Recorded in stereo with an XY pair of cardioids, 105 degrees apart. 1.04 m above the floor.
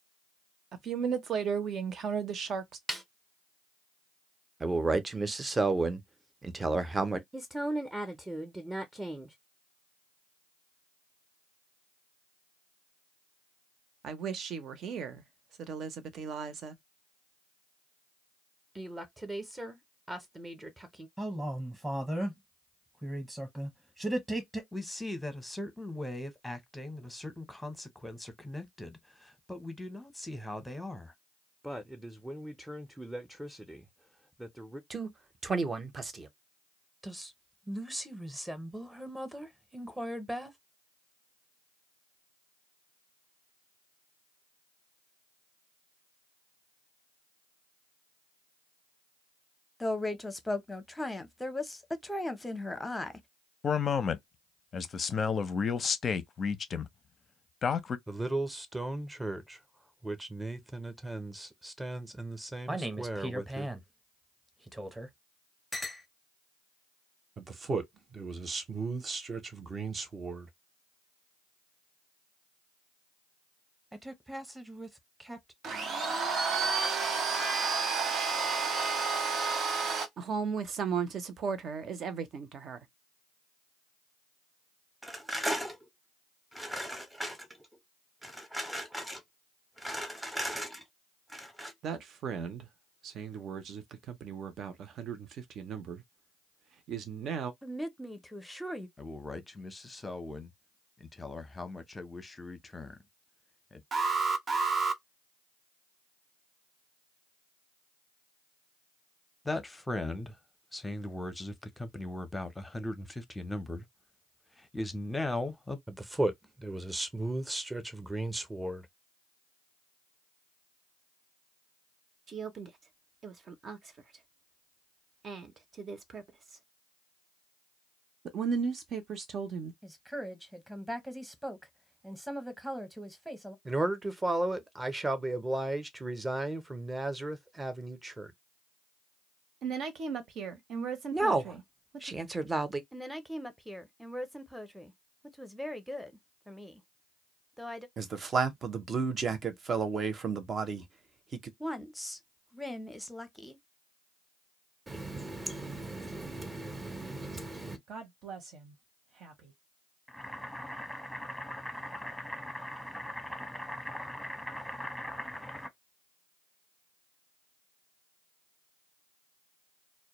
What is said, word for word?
A few minutes later, we encountered the sharks. I will write to Missus Selwyn and tell her how much... His tone and attitude did not change. I wish she were here, said Elizabeth Eliza. Any luck today, sir? Asked the Major, tucking. How long, Father? Queried Circa. Should it take to... We see that a certain way of acting and a certain consequence are connected, but we do not see how they are. But it is when we turn to electricity that the... two twenty-one Pastille. Does Lucy resemble her mother? Inquired Beth. Though Rachel spoke no triumph, there was a triumph in her eye. For a moment, as the smell of real steak reached him, Doc... Re- the little stone church which Nathan attends stands in the same square. My name is Peter Pan, you. He told her. At the foot, there was a smooth stretch of green sward. I took passage with Captain... A home with someone to support her is everything to her. That friend, saying the words as if the company were about a hundred and fifty in number, is now... Permit me to assure you... I will write to Missus Selwyn and tell her how much I wish to return. And... That friend, saying the words as if the company were about a hundred and fifty in number, is now up... At the foot, there was a smooth stretch of green sward. She opened it. It was from Oxford. And to this purpose. But when the newspapers told him... His courage had come back as he spoke, and some of the color to his face... In order to follow it, I shall be obliged to resign from Nazareth Avenue Church. And then I came up here and wrote some poetry. No, which she answered loudly. And then I came up here and wrote some poetry, which was very good for me. Though I don't... As the flap of the blue jacket fell away from the body, he could... Once, Rim is lucky. God bless him. Happy.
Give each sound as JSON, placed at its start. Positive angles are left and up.
{"t": 0.7, "sound": "a woman speaking", "azimuth_deg": -60, "distance_m": 0.6}
{"t": 2.9, "sound": "a snare drum", "azimuth_deg": -20, "distance_m": 0.7}
{"t": 4.6, "sound": "a man speaking", "azimuth_deg": -20, "distance_m": 0.6}
{"t": 7.3, "sound": "a woman speaking", "azimuth_deg": -10, "distance_m": 0.6}
{"t": 14.0, "sound": "a woman speaking", "azimuth_deg": -65, "distance_m": 0.6}
{"t": 18.8, "sound": "a woman speaking", "azimuth_deg": -20, "distance_m": 0.7}
{"t": 21.2, "sound": "a man speaking", "azimuth_deg": -10, "distance_m": 0.8}
{"t": 24.7, "sound": "a man speaking", "azimuth_deg": 5, "distance_m": 0.7}
{"t": 31.6, "sound": "a man speaking", "azimuth_deg": -5, "distance_m": 0.5}
{"t": 34.9, "sound": "a man speaking", "azimuth_deg": -30, "distance_m": 0.7}
{"t": 37.0, "sound": "a woman speaking", "azimuth_deg": -10, "distance_m": 0.7}
{"t": 49.8, "sound": "a woman speaking", "azimuth_deg": 10, "distance_m": 0.6}
{"t": 53.6, "sound": "a man speaking", "azimuth_deg": 40, "distance_m": 0.5}
{"t": 58.1, "sound": "a man speaking", "azimuth_deg": -10, "distance_m": 0.6}
{"t": 62.7, "sound": "a man speaking", "azimuth_deg": -15, "distance_m": 0.8}
{"t": 65.7, "sound": "a clink", "azimuth_deg": 10, "distance_m": 0.6}
{"t": 67.4, "sound": "a man speaking", "azimuth_deg": -40, "distance_m": 0.7}
{"t": 73.9, "sound": "a woman speaking", "azimuth_deg": -10, "distance_m": 0.8}
{"t": 75.6, "sound": "a blender", "azimuth_deg": -60, "distance_m": 0.7}
{"t": 80.2, "sound": "a woman speaking", "azimuth_deg": -55, "distance_m": 0.6}
{"t": 85.0, "sound": "cutlery clinking", "azimuth_deg": -10, "distance_m": 0.8}
{"t": 91.8, "sound": "a man speaking", "azimuth_deg": -60, "distance_m": 0.5}
{"t": 97.6, "sound": "a woman speaking", "azimuth_deg": 5, "distance_m": 0.5}
{"t": 99.0, "sound": "a man speaking", "azimuth_deg": 15, "distance_m": 0.6}
{"t": 103.9, "sound": "an alarm", "azimuth_deg": -40, "distance_m": 0.6}
{"t": 109.5, "sound": "a man speaking", "azimuth_deg": 10, "distance_m": 0.6}
{"t": 115.9, "sound": "a man speaking", "azimuth_deg": -10, "distance_m": 0.6}
{"t": 122.3, "sound": "a woman speaking", "azimuth_deg": -50, "distance_m": 0.5}
{"t": 128.2, "sound": "a woman speaking", "azimuth_deg": -60, "distance_m": 0.5}
{"t": 129.8, "sound": "a woman speaking", "azimuth_deg": -5, "distance_m": 0.8}
{"t": 133.7, "sound": "a man speaking", "azimuth_deg": -15, "distance_m": 0.6}
{"t": 139.6, "sound": "a woman speaking", "azimuth_deg": -65, "distance_m": 0.7}
{"t": 141.1, "sound": "a woman speaking", "azimuth_deg": -20, "distance_m": 0.6}
{"t": 142.9, "sound": "a woman speaking", "azimuth_deg": 0, "distance_m": 0.6}
{"t": 148.0, "sound": "a man speaking", "azimuth_deg": -45, "distance_m": 0.7}
{"t": 151.6, "sound": "a woman speaking", "azimuth_deg": 5, "distance_m": 0.7}
{"t": 154.9, "sound": "a running tap", "azimuth_deg": -20, "distance_m": 0.6}
{"t": 157.9, "sound": "a woman speaking", "azimuth_deg": -65, "distance_m": 0.8}
{"t": 160.1, "sound": "boiling", "azimuth_deg": -5, "distance_m": 0.9}